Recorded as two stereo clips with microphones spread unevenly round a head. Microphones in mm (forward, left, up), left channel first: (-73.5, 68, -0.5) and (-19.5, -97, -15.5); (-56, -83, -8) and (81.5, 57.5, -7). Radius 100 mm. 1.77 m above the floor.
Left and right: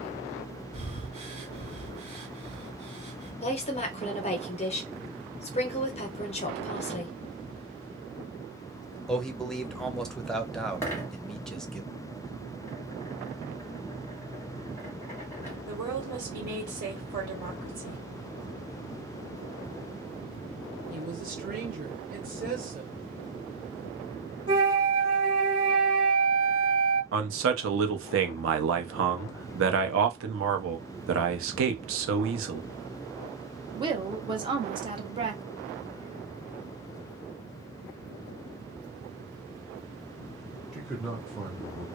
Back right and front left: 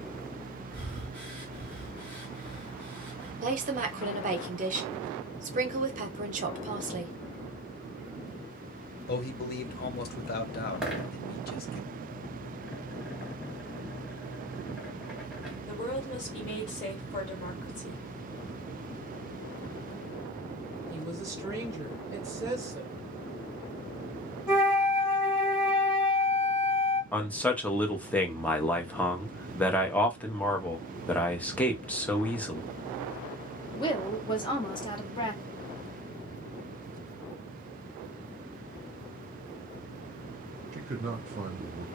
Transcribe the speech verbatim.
Place the mackerel in a baking dish. Sprinkle with pepper and chopped parsley. Oh, he believed almost without doubt in Nietzsche's gift. The world must be made safe for democracy. He was a stranger. It says so. On such a little thing my life hung, that I often marvel that I escaped so easily. Will was almost out of breath. She could not find the woman.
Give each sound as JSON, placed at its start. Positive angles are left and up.
{"t": 0.7, "sound": "breathing", "azimuth_deg": -60, "distance_m": 1.7}
{"t": 3.4, "sound": "a woman speaking", "azimuth_deg": 75, "distance_m": 0.6}
{"t": 9.1, "sound": "a man speaking", "azimuth_deg": -170, "distance_m": 0.6}
{"t": 10.8, "sound": "a dropped coin", "azimuth_deg": 125, "distance_m": 1.1}
{"t": 15.7, "sound": "a woman speaking", "azimuth_deg": -85, "distance_m": 1.4}
{"t": 20.9, "sound": "a woman speaking", "azimuth_deg": -25, "distance_m": 1.0}
{"t": 24.5, "sound": "a flute", "azimuth_deg": -30, "distance_m": 1.4}
{"t": 27.1, "sound": "a man speaking", "azimuth_deg": -50, "distance_m": 0.5}
{"t": 33.8, "sound": "a woman speaking", "azimuth_deg": -105, "distance_m": 0.7}
{"t": 40.7, "sound": "a man speaking", "azimuth_deg": 20, "distance_m": 0.6}